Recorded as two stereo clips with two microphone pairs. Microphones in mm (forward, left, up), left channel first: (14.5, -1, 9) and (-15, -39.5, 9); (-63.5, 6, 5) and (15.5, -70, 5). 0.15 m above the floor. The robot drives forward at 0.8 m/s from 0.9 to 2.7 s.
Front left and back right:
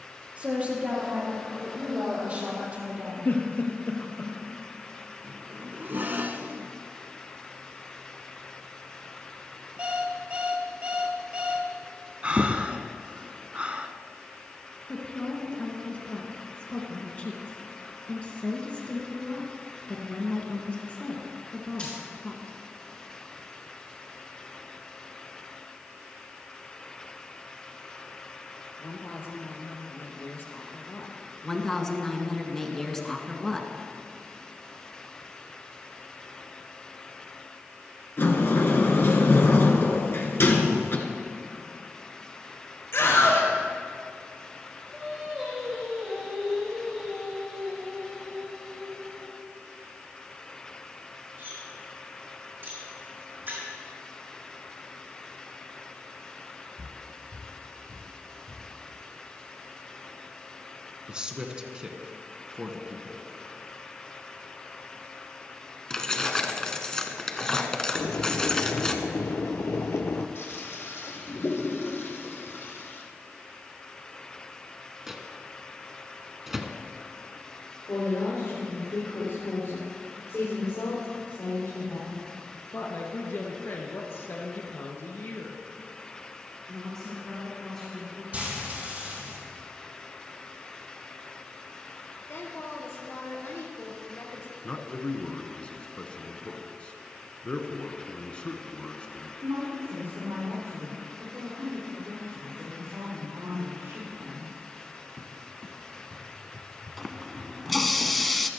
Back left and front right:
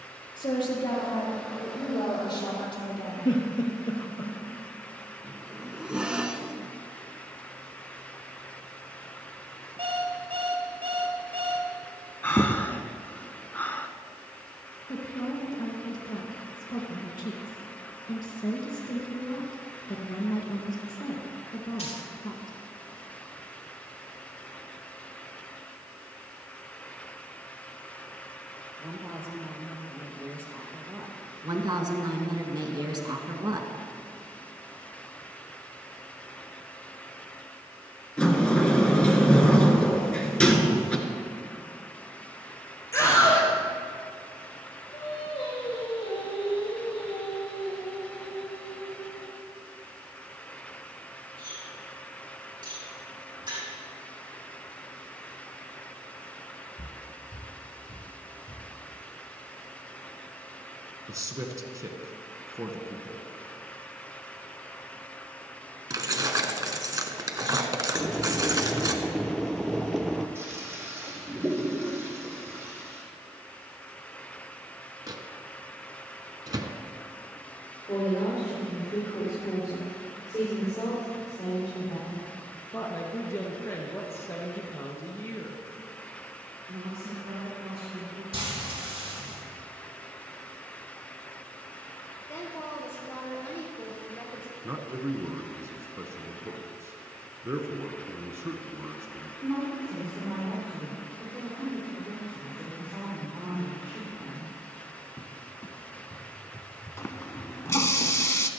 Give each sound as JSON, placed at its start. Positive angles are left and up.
{"t": 0.4, "sound": "a woman speaking", "azimuth_deg": 175, "distance_m": 4.5}
{"t": 3.2, "sound": "a giggle", "azimuth_deg": 100, "distance_m": 1.9}
{"t": 5.2, "sound": "a zipper", "azimuth_deg": -120, "distance_m": 1.0}
{"t": 9.8, "sound": "an alarm clock", "azimuth_deg": -70, "distance_m": 1.4}
{"t": 12.2, "sound": "breathing", "azimuth_deg": -165, "distance_m": 0.9}
{"t": 14.9, "sound": "a woman speaking", "azimuth_deg": 105, "distance_m": 2.0}
{"t": 21.8, "sound": "a dropped coin", "azimuth_deg": 120, "distance_m": 5.0}
{"t": 28.8, "sound": "a woman speaking", "azimuth_deg": 20, "distance_m": 3.0}
{"t": 31.4, "sound": "a woman speaking", "azimuth_deg": -25, "distance_m": 2.0}
{"t": 38.2, "sound": "a sliding door", "azimuth_deg": 60, "distance_m": 2.0}
{"t": 42.9, "sound": "a scream", "azimuth_deg": 80, "distance_m": 6.0}
{"t": 44.9, "sound": "singing", "azimuth_deg": 150, "distance_m": 6.0}
{"t": 51.4, "sound": "cutlery clinking", "azimuth_deg": -85, "distance_m": 6.5}
{"t": 56.8, "sound": "footsteps", "azimuth_deg": 145, "distance_m": 1.4}
{"t": 61.1, "sound": "a man speaking", "azimuth_deg": -70, "distance_m": 1.6}
{"t": 65.9, "sound": "keys jangling", "azimuth_deg": -15, "distance_m": 1.2}
{"t": 68.0, "sound": "boiling", "azimuth_deg": 45, "distance_m": 1.2}
{"t": 70.3, "sound": "a toilet flushing", "azimuth_deg": 20, "distance_m": 2.5}
{"t": 75.1, "sound": "a microwave", "azimuth_deg": -50, "distance_m": 1.0}
{"t": 77.9, "sound": "a woman speaking", "azimuth_deg": 80, "distance_m": 7.0}
{"t": 82.7, "sound": "a woman speaking", "azimuth_deg": 75, "distance_m": 2.5}
{"t": 86.7, "sound": "a woman speaking", "azimuth_deg": -30, "distance_m": 7.0}
{"t": 88.3, "sound": "frying", "azimuth_deg": -70, "distance_m": 4.5}
{"t": 92.3, "sound": "a woman speaking", "azimuth_deg": 75, "distance_m": 2.5}
{"t": 94.6, "sound": "a man speaking", "azimuth_deg": 5, "distance_m": 1.5}
{"t": 99.4, "sound": "a woman speaking", "azimuth_deg": -115, "distance_m": 7.0}
{"t": 105.2, "sound": "a cupboard door", "azimuth_deg": -155, "distance_m": 1.6}
{"t": 107.0, "sound": "a running tap", "azimuth_deg": 145, "distance_m": 0.8}